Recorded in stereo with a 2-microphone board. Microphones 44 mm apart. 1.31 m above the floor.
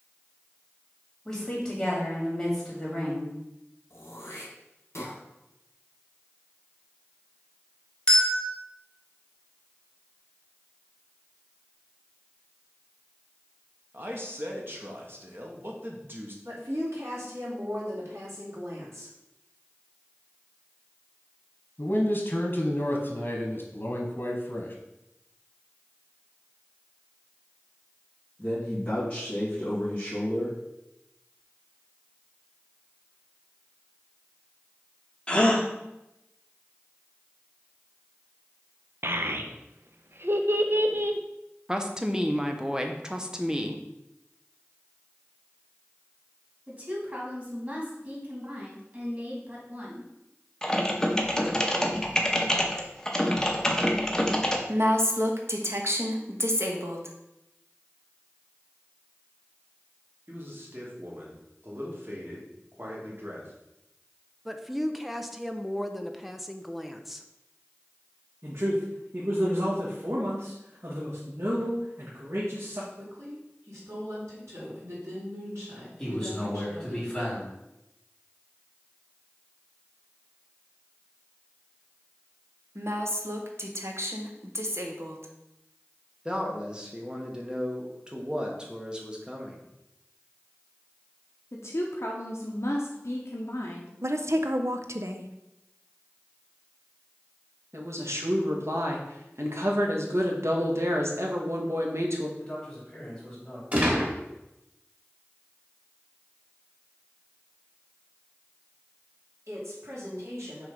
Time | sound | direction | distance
1.2 | a woman speaking | 15° left (ahead or behind) | 3 m
3.9 | throat clearing | 65° left (ahead or behind) | 2 m
8.1 | a bell | 20° left (ahead or behind) | 1.3 m
13.9 | a man speaking | 50° right (ahead or behind) | 1.0 m
16.4 | a woman speaking | 65° right (ahead or behind) | 3 m
21.8 | a man speaking | 50° left (ahead or behind) | 1.0 m
28.4 | a man speaking | 25° left (ahead or behind) | 2 m
35.3 | a gasp | 20° left (ahead or behind) | 0.9 m
39.0 | a child speaking | 55° right (ahead or behind) | 0.6 m
41.7 | a woman speaking | 15° right (ahead or behind) | 0.7 m
46.7 | a woman speaking | 35° right (ahead or behind) | 2.5 m
50.6 | typing on a keyboard | 15° left (ahead or behind) | 0.7 m
54.7 | a woman speaking | 60° right (ahead or behind) | 1.1 m
60.3 | a man speaking | 45° right (ahead or behind) | 1.6 m
64.5 | a woman speaking | 5° right (ahead or behind) | 0.6 m
68.4 | a man speaking | 70° right (ahead or behind) | 1.3 m
72.9 | a woman speaking | 85° right | 3.5 m
76.0 | a man speaking | 15° left (ahead or behind) | 3 m
82.8 | a woman speaking | 70° right (ahead or behind) | 1.0 m
86.2 | a man speaking | 20° right (ahead or behind) | 1.3 m
91.5 | a woman speaking | 70° left (ahead or behind) | 0.8 m
94.0 | a woman speaking | 80° right | 0.6 m
97.7 | a woman speaking | 70° right (ahead or behind) | 1.3 m
102.4 | a man speaking | 15° left (ahead or behind) | 3 m
103.7 | a gunshot | 30° right (ahead or behind) | 1.8 m
109.5 | a woman speaking | 80° right | 3 m